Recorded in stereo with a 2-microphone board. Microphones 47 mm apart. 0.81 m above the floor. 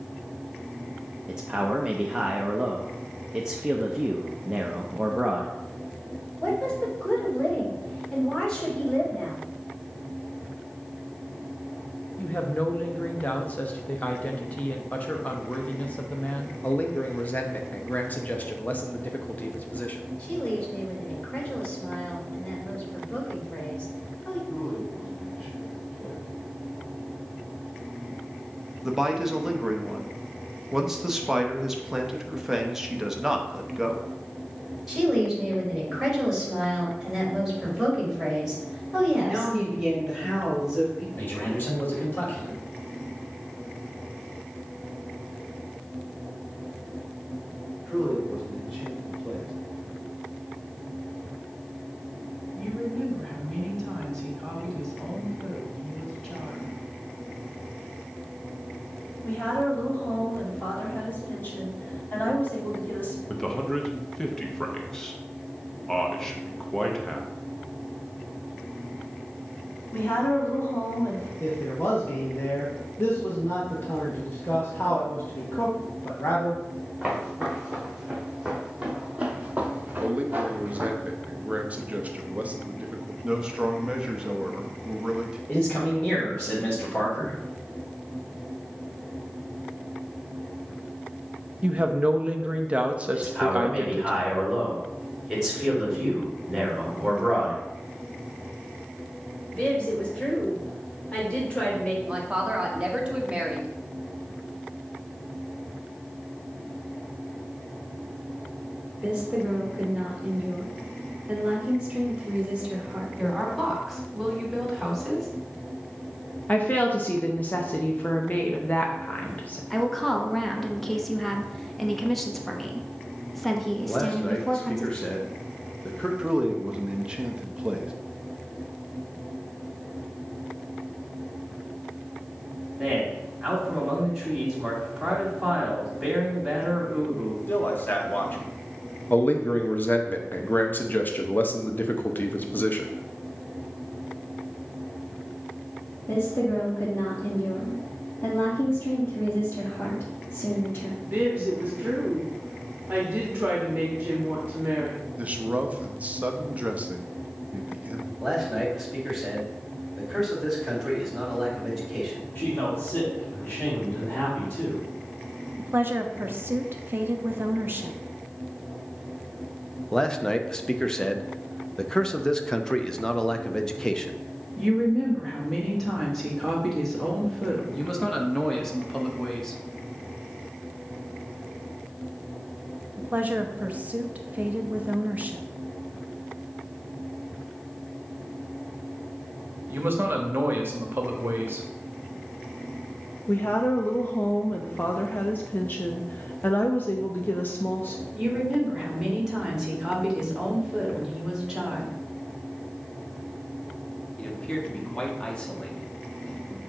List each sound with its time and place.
1.3 s a man speaking: 20° right (ahead or behind), 0.6 m
6.4 s a woman speaking: 15° left (ahead or behind), 2 m
12.2 s a woman speaking: 30° left (ahead or behind), 0.8 m
16.6 s a man speaking: 35° left (ahead or behind), 0.7 m
20.2 s a woman speaking: 25° left (ahead or behind), 3 m
24.5 s a man speaking: 10° right (ahead or behind), 3 m
28.8 s a man speaking: 10° right (ahead or behind), 0.8 m
34.9 s a woman speaking: 5° right (ahead or behind), 3 m
39.2 s a woman speaking: 10° right (ahead or behind), 3 m
41.1 s a man speaking: 40° left (ahead or behind), 2 m
47.9 s a man speaking: centre (ahead or behind), 3.5 m
52.5 s a woman speaking: 10° left (ahead or behind), 2 m
59.2 s a woman speaking: 40° left (ahead or behind), 2.5 m
63.3 s a man speaking: 10° left (ahead or behind), 0.9 m
69.9 s a woman speaking: 60° left (ahead or behind), 1.8 m
71.4 s a man speaking: 45° left (ahead or behind), 1.1 m
77.0 s footsteps: 5° right (ahead or behind), 2.5 m; by 81.0 s 30° right (ahead or behind), 1.4 m
80.0 s a man speaking: 35° right (ahead or behind), 0.7 m
83.2 s a man speaking: 20° right (ahead or behind), 0.9 m
85.5 s a man speaking: 30° left (ahead or behind), 1.3 m
91.6 s a woman speaking: 30° right (ahead or behind), 0.6 m
93.1 s a man speaking: 5° right (ahead or behind), 2.5 m
99.5 s a woman speaking: 20° left (ahead or behind), 3 m
102.0 s a woman speaking: 20° right (ahead or behind), 1.2 m
109.0 s a woman speaking: 15° right (ahead or behind), 1.7 m
113.2 s a woman speaking: centre (ahead or behind), 2.0 m
116.5 s a woman speaking: 35° left (ahead or behind), 0.7 m
119.7 s a woman speaking: 5° left (ahead or behind), 0.9 m
123.9 s a man speaking: 20° left (ahead or behind), 0.8 m
126.2 s a man speaking: 20° right (ahead or behind), 0.7 m
132.8 s a man speaking: 5° right (ahead or behind), 2 m
137.5 s a man speaking: 40° left (ahead or behind), 1.2 m
139.1 s a man speaking: 40° left (ahead or behind), 0.7 m
146.1 s a woman speaking: 45° left (ahead or behind), 1.5 m
151.0 s a woman speaking: 25° right (ahead or behind), 1.4 m
155.2 s a man speaking: 30° right (ahead or behind), 0.7 m
158.2 s a man speaking: centre (ahead or behind), 2 m
162.3 s a man speaking: 25° left (ahead or behind), 2 m
165.6 s a woman speaking: 50° right (ahead or behind), 0.7 m
169.9 s a man speaking: 15° left (ahead or behind), 0.5 m
174.6 s a woman speaking: 5° left (ahead or behind), 1.7 m
177.7 s a man speaking: 5° left (ahead or behind), 1.2 m
183.0 s a woman speaking: 35° right (ahead or behind), 0.7 m
189.7 s a man speaking: 50° right (ahead or behind), 1.1 m
193.3 s a woman speaking: 40° left (ahead or behind), 0.5 m
198.1 s a woman speaking: 10° right (ahead or behind), 2 m
204.2 s a man speaking: 25° left (ahead or behind), 1.2 m